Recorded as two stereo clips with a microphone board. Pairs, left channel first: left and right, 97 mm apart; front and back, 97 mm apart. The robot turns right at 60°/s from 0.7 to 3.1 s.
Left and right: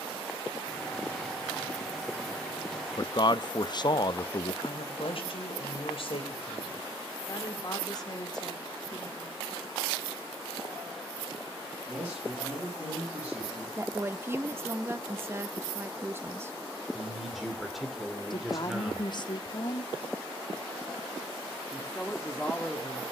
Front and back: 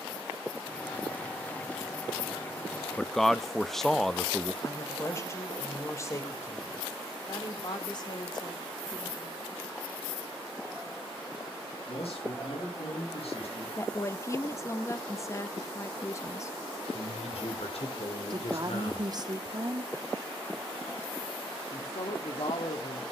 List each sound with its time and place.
3.0 s a man speaking: 80° left, 0.7 m; by 4.5 s 85° left, 0.7 m
4.6 s a woman speaking: 60° left, 3.5 m
7.3 s a woman speaking: 45° left, 2.5 m
11.9 s a man speaking: 20° right, 8.5 m
13.8 s a woman speaking: 40° right, 0.8 m
16.9 s a man speaking: straight ahead, 2.5 m
18.3 s a woman speaking: 130° left, 1.2 m
21.7 s a woman speaking: 5° left, 1.8 m